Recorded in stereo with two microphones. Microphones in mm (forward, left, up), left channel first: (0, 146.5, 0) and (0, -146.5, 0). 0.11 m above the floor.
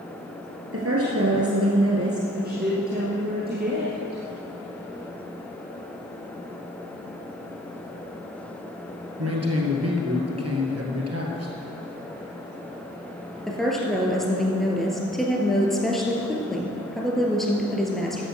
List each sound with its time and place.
0.7 s a woman speaking: 50° right (ahead or behind), 2 m
2.3 s a woman speaking: 30° right (ahead or behind), 2.5 m
9.2 s a man speaking: 55° right (ahead or behind), 2.5 m
13.5 s a woman speaking: centre (ahead or behind), 2.5 m